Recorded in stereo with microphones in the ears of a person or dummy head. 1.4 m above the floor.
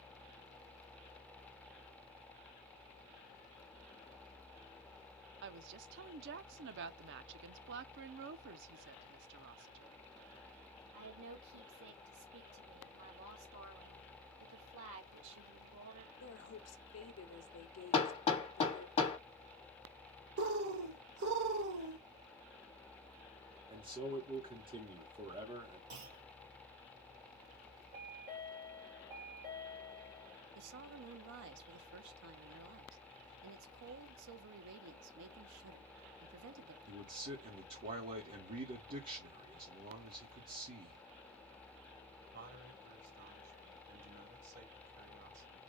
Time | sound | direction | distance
5.4 | a woman speaking | 65° right (ahead or behind) | 0.6 m
10.9 | a woman speaking | 75° right (ahead or behind) | 2 m
16.2 | a woman speaking | 80° left | 0.8 m
17.9 | hammering | 35° left (ahead or behind) | 1.2 m
20.4 | a bird | 60° right (ahead or behind) | 1.2 m
23.7 | a man speaking | 25° right (ahead or behind) | 0.9 m
25.9 | a clunk | 50° right (ahead or behind) | 1.3 m
27.9 | a chime | 40° right (ahead or behind) | 1.3 m
30.6 | a woman speaking | 75° right (ahead or behind) | 0.8 m
36.9 | a man speaking | 45° right (ahead or behind) | 1.0 m
42.3 | a man speaking | 70° right (ahead or behind) | 1.8 m